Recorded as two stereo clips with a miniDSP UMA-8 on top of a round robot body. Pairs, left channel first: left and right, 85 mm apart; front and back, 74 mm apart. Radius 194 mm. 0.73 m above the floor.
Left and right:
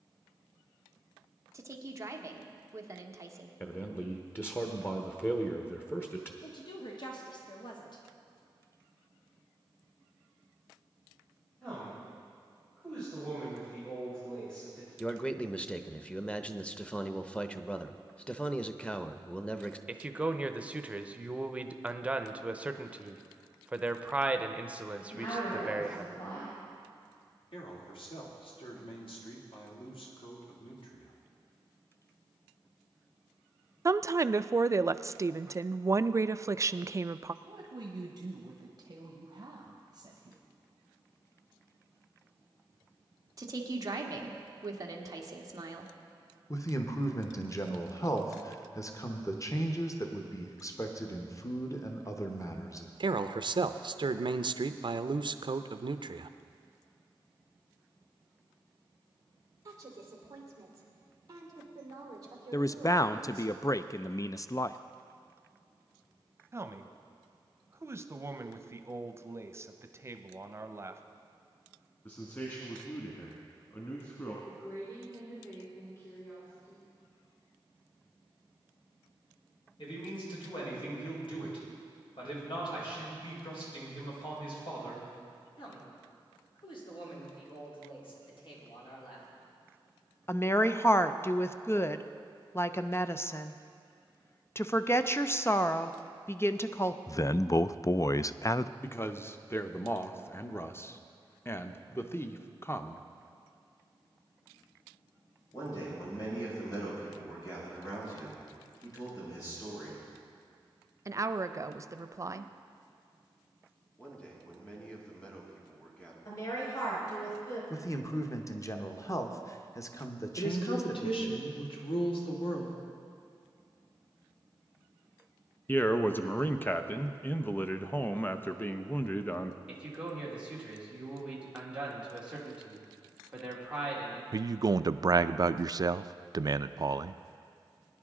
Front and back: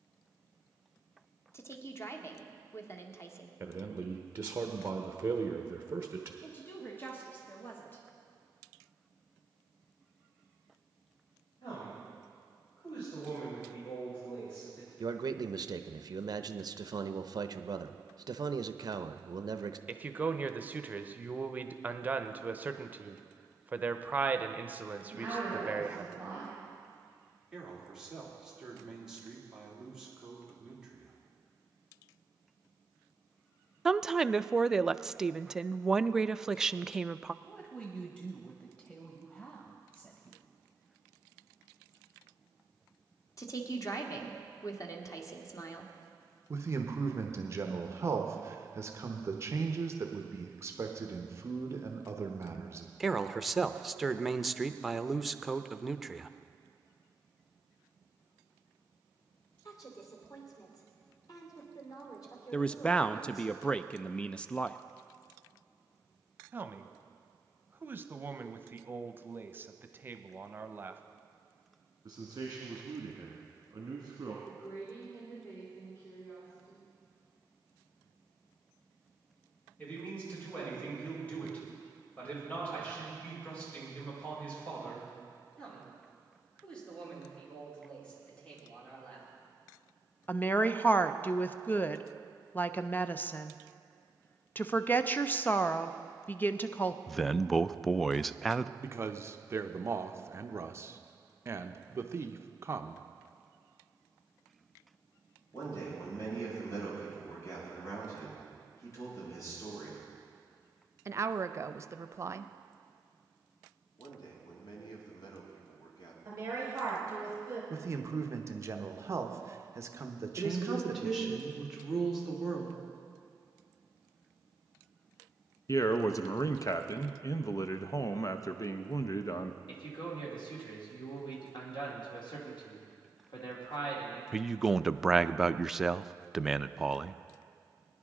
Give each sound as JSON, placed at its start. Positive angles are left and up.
{"t": 1.5, "sound": "a woman speaking", "azimuth_deg": -45, "distance_m": 1.3}
{"t": 3.6, "sound": "a man speaking", "azimuth_deg": 140, "distance_m": 1.2}
{"t": 6.4, "sound": "a woman speaking", "azimuth_deg": 60, "distance_m": 1.4}
{"t": 11.6, "sound": "a man speaking", "azimuth_deg": 10, "distance_m": 4.0}
{"t": 15.0, "sound": "a man speaking", "azimuth_deg": 165, "distance_m": 0.8}
{"t": 19.9, "sound": "a man speaking", "azimuth_deg": -145, "distance_m": 1.0}
{"t": 25.1, "sound": "a woman speaking", "azimuth_deg": 120, "distance_m": 5.0}
{"t": 27.5, "sound": "a man speaking", "azimuth_deg": 100, "distance_m": 2.5}
{"t": 33.9, "sound": "a woman speaking", "azimuth_deg": -100, "distance_m": 0.5}
{"t": 37.4, "sound": "a woman speaking", "azimuth_deg": -70, "distance_m": 1.5}
{"t": 43.4, "sound": "a woman speaking", "azimuth_deg": -40, "distance_m": 1.5}
{"t": 46.5, "sound": "a man speaking", "azimuth_deg": 135, "distance_m": 1.1}
{"t": 53.0, "sound": "a man speaking", "azimuth_deg": -90, "distance_m": 0.7}
{"t": 59.6, "sound": "a woman speaking", "azimuth_deg": -40, "distance_m": 3.0}
{"t": 62.5, "sound": "a man speaking", "azimuth_deg": 70, "distance_m": 0.5}
{"t": 66.5, "sound": "a man speaking", "azimuth_deg": -130, "distance_m": 1.0}
{"t": 72.0, "sound": "a man speaking", "azimuth_deg": 145, "distance_m": 2.0}
{"t": 74.5, "sound": "a woman speaking", "azimuth_deg": 35, "distance_m": 3.5}
{"t": 79.8, "sound": "a man speaking", "azimuth_deg": 70, "distance_m": 4.5}
{"t": 85.6, "sound": "a man speaking", "azimuth_deg": 75, "distance_m": 3.5}
{"t": 90.3, "sound": "a woman speaking", "azimuth_deg": 50, "distance_m": 0.7}
{"t": 97.1, "sound": "a man speaking", "azimuth_deg": 85, "distance_m": 0.5}
{"t": 98.8, "sound": "a man speaking", "azimuth_deg": 140, "distance_m": 0.9}
{"t": 105.5, "sound": "a man speaking", "azimuth_deg": 45, "distance_m": 5.5}
{"t": 111.0, "sound": "a woman speaking", "azimuth_deg": -135, "distance_m": 0.7}
{"t": 114.0, "sound": "a man speaking", "azimuth_deg": 15, "distance_m": 2.5}
{"t": 116.2, "sound": "a woman speaking", "azimuth_deg": 130, "distance_m": 5.0}
{"t": 117.7, "sound": "a man speaking", "azimuth_deg": 135, "distance_m": 1.1}
{"t": 120.4, "sound": "a woman speaking", "azimuth_deg": 95, "distance_m": 2.0}
{"t": 125.7, "sound": "a man speaking", "azimuth_deg": 25, "distance_m": 0.8}
{"t": 129.7, "sound": "a man speaking", "azimuth_deg": -10, "distance_m": 2.0}
{"t": 134.3, "sound": "a man speaking", "azimuth_deg": -95, "distance_m": 0.5}